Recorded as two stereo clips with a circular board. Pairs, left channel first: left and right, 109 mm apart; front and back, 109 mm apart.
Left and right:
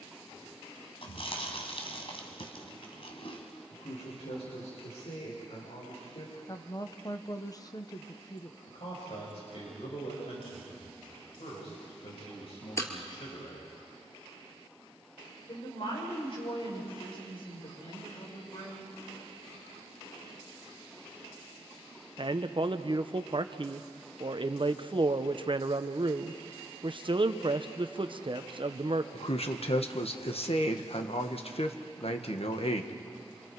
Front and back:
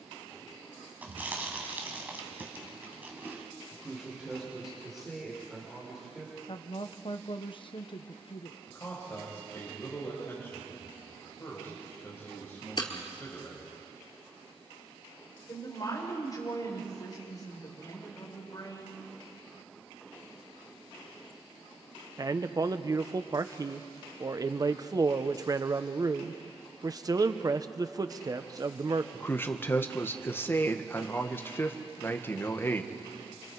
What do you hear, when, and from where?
1.0 s chewing: 105° left, 2.5 m
3.7 s a man speaking: 95° left, 4.5 m
6.5 s a woman speaking: 35° left, 1.1 m
8.7 s a man speaking: 70° left, 6 m
12.8 s breaking glass: 35° left, 2.5 m
15.5 s a woman speaking: 55° left, 6 m
22.2 s a man speaking: 125° right, 0.9 m
29.1 s a man speaking: 70° left, 1.5 m